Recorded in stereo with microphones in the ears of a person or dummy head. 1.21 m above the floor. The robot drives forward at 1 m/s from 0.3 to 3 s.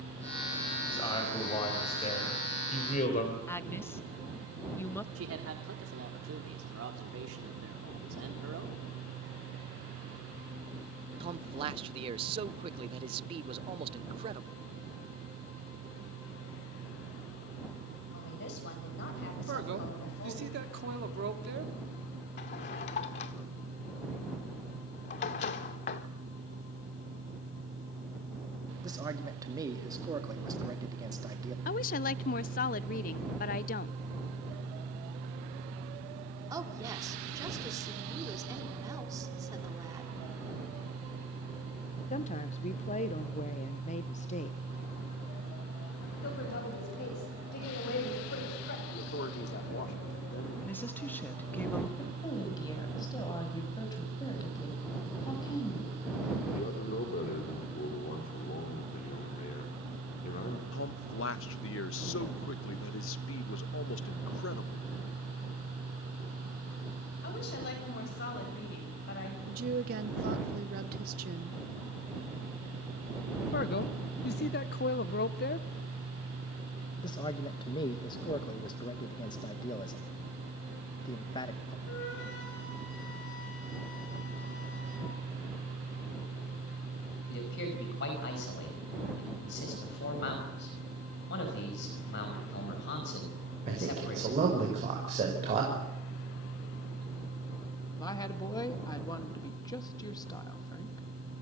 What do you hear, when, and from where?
0.9 s a man speaking: 30° left (ahead or behind), 5.5 m; by 3.4 s 45° left (ahead or behind), 4 m
3.5 s a woman speaking: 15° left (ahead or behind), 1.1 m
5.2 s a man speaking: 85° right, 3 m
11.2 s a man speaking: 25° right (ahead or behind), 0.6 m
18.1 s a woman speaking: 70° left (ahead or behind), 6 m
19.5 s a man speaking: 65° right (ahead or behind), 2.5 m
22.4 s a drawer: 50° left (ahead or behind), 1.1 m
28.8 s a man speaking: 20° right (ahead or behind), 2 m
31.6 s a woman speaking: 50° left (ahead or behind), 0.5 m
36.5 s a woman speaking: 20° right (ahead or behind), 3.5 m
42.1 s a woman speaking: 40° left (ahead or behind), 1.1 m
46.2 s a woman speaking: 65° left (ahead or behind), 8.5 m
48.9 s a man speaking: 65° left (ahead or behind), 3.5 m
50.6 s a woman speaking: 10° left (ahead or behind), 1.5 m
52.0 s a woman speaking: 25° left (ahead or behind), 6.5 m
56.5 s a man speaking: 50° left (ahead or behind), 3 m
60.7 s a man speaking: 80° left, 1.1 m
67.2 s a woman speaking: 65° left (ahead or behind), 8 m
69.5 s a woman speaking: 50° right (ahead or behind), 0.9 m
73.5 s a man speaking: 50° left (ahead or behind), 0.8 m
77.0 s a man speaking: 30° left (ahead or behind), 1.1 m
81.9 s a flute: 80° left, 5 m
87.3 s a man speaking: 70° left (ahead or behind), 5.5 m
93.7 s a man speaking: 40° right (ahead or behind), 5 m
98.0 s a woman speaking: 25° left (ahead or behind), 1.5 m